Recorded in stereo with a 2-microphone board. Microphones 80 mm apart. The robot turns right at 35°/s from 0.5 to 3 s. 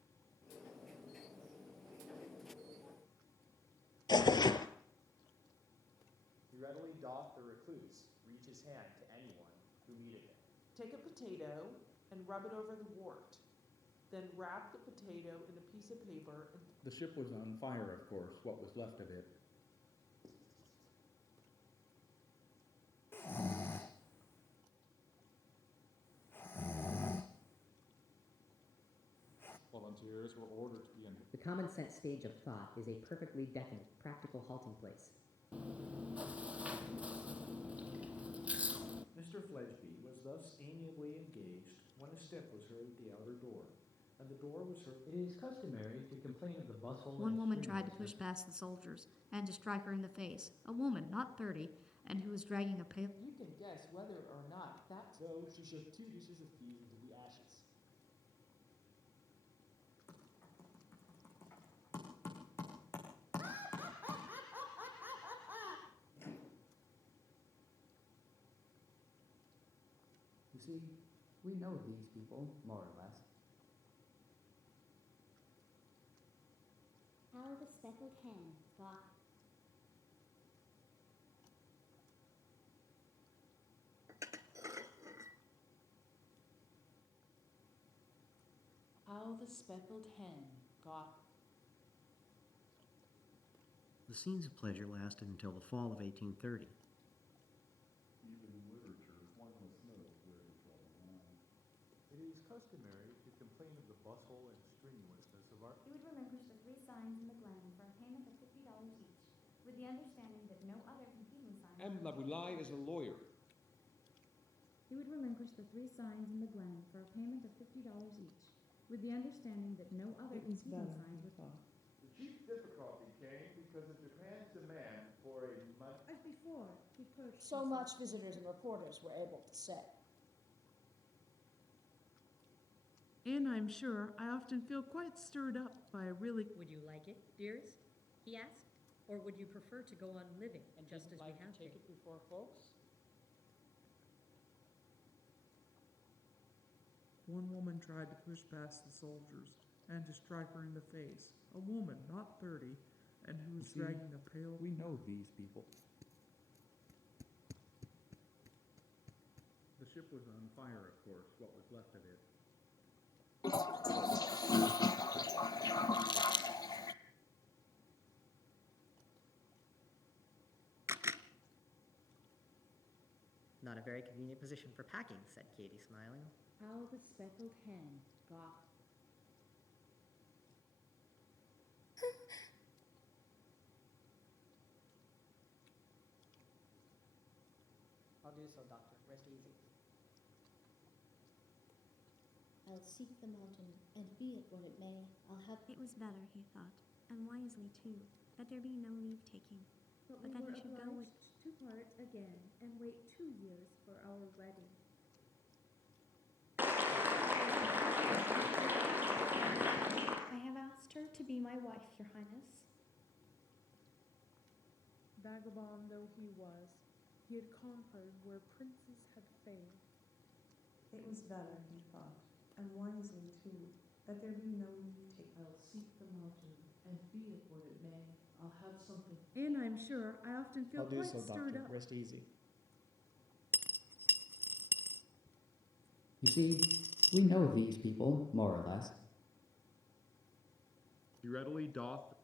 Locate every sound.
4.1 s tearing paper: 65° left (ahead or behind), 1.2 m
6.5 s a man speaking: 45° right (ahead or behind), 6 m
10.8 s a woman speaking: 5° right (ahead or behind), 5.5 m
16.8 s a man speaking: 55° left (ahead or behind), 3 m
20.2 s writing: 45° right (ahead or behind), 5.5 m
23.1 s snoring: 30° left (ahead or behind), 1.6 m
29.7 s a man speaking: 70° left (ahead or behind), 4.5 m
31.3 s a man speaking: 45° left (ahead or behind), 2.5 m
35.5 s chewing: 15° right (ahead or behind), 1.5 m
39.1 s a man speaking: 25° left (ahead or behind), 8.5 m
45.1 s a man speaking: 15° left (ahead or behind), 5 m
47.2 s a woman speaking: 10° right (ahead or behind), 1.6 m
53.2 s a woman speaking: 70° left (ahead or behind), 5.5 m
55.1 s a man speaking: 60° right (ahead or behind), 5 m
60.1 s typing on a keyboard: 30° left (ahead or behind), 8.5 m
63.4 s laughter: 25° right (ahead or behind), 7.5 m
66.2 s a microwave: 30° left (ahead or behind), 2.5 m
70.5 s a man speaking: 35° right (ahead or behind), 5 m
77.3 s a woman speaking: 15° right (ahead or behind), 3 m
84.1 s dishes clattering: 40° right (ahead or behind), 1.2 m
89.1 s a woman speaking: 5° left (ahead or behind), 4.5 m
94.1 s a man speaking: 15° left (ahead or behind), 1.1 m
98.2 s a man speaking: 45° left (ahead or behind), 9 m
102.1 s a man speaking: 35° right (ahead or behind), 5 m
105.8 s a woman speaking: 25° left (ahead or behind), 9 m
111.8 s a man speaking: 15° left (ahead or behind), 3 m
114.9 s a woman speaking: 45° left (ahead or behind), 2.0 m
120.3 s a woman speaking: 25° left (ahead or behind), 2.5 m
122.0 s a man speaking: 10° right (ahead or behind), 9.5 m
126.1 s a woman speaking: 35° left (ahead or behind), 2.5 m
127.4 s a woman speaking: 55° right (ahead or behind), 2.5 m
133.2 s a woman speaking: 5° left (ahead or behind), 1.5 m
136.6 s a woman speaking: 10° right (ahead or behind), 2.5 m
140.8 s a woman speaking: 15° left (ahead or behind), 3.5 m
147.3 s a woman speaking: 30° left (ahead or behind), 1.6 m
153.6 s a man speaking: 40° left (ahead or behind), 2.5 m
155.7 s tape being pulled: 45° right (ahead or behind), 1.3 m
159.8 s a man speaking: 35° left (ahead or behind), 1.9 m
163.4 s a toilet flushing: 55° left (ahead or behind), 0.7 m
165.9 s crumpling: 70° left (ahead or behind), 1.4 m
170.9 s a camera shutter: 35° right (ahead or behind), 0.7 m
173.6 s a man speaking: centre (ahead or behind), 2 m
176.6 s a woman speaking: 15° right (ahead or behind), 2 m
182.0 s a gasp: 50° left (ahead or behind), 1.0 m
188.2 s a man speaking: 15° right (ahead or behind), 5 m
192.7 s a woman speaking: 65° left (ahead or behind), 3.5 m
195.7 s a woman speaking: 10° left (ahead or behind), 1.2 m
200.1 s a woman speaking: 30° left (ahead or behind), 2 m
206.6 s a clap: 25° right (ahead or behind), 4 m
210.3 s a woman speaking: 5° left (ahead or behind), 3 m
215.2 s a woman speaking: 50° left (ahead or behind), 1.8 m
220.9 s a woman speaking: 30° left (ahead or behind), 8.5 m
225.3 s a woman speaking: 15° right (ahead or behind), 7.5 m
229.3 s a woman speaking: 30° right (ahead or behind), 2.5 m
230.8 s a man speaking: 55° right (ahead or behind), 2.5 m
233.5 s a dropped coin: 30° right (ahead or behind), 0.5 m
236.2 s a man speaking: 65° left (ahead or behind), 3.5 m
241.2 s a man speaking: 15° left (ahead or behind), 1.2 m